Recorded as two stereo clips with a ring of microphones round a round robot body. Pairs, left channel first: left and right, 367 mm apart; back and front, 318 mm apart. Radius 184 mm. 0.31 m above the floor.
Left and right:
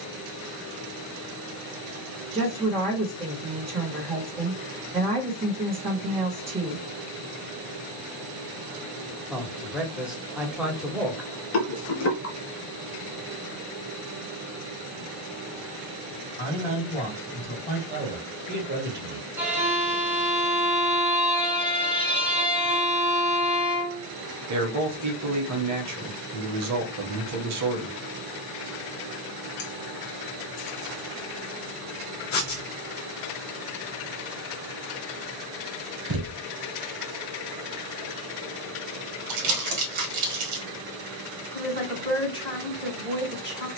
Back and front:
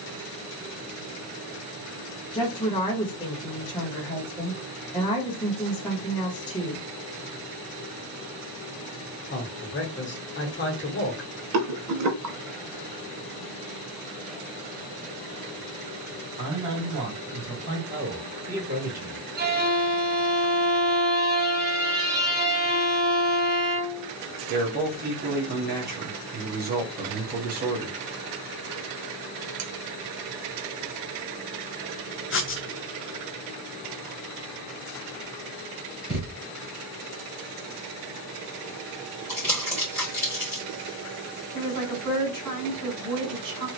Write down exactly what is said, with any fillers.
Just what I was thinking, returned her husband, and I was thinking something else too. After breakfast, I tried to walk. I ninety-one until five hour, Fiat Revolution. They are both equally unnatural and the result of mental disorder. It was like a bird trying to avoid a chopstick.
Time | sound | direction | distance
2.3 | a woman speaking | 130° right | 1.1 m
9.3 | a man speaking | 175° right | 1.0 m
11.5 | a rattle | 40° left | 0.7 m
16.4 | a man speaking | 20° left | 2 m
17.9 | a man speaking | 45° right | 1.3 m
19.4 | a violin | 10° right | 1.2 m
24.5 | a man speaking | 55° right | 1.2 m
29.6 | cutlery clinking | 30° left | 0.7 m
32.3 | writing | 130° left | 0.8 m
36.1 | a thud | 45° right | 2.0 m
39.3 | crumpling | 80° right | 1.6 m
41.5 | a woman speaking | 15° left | 2.5 m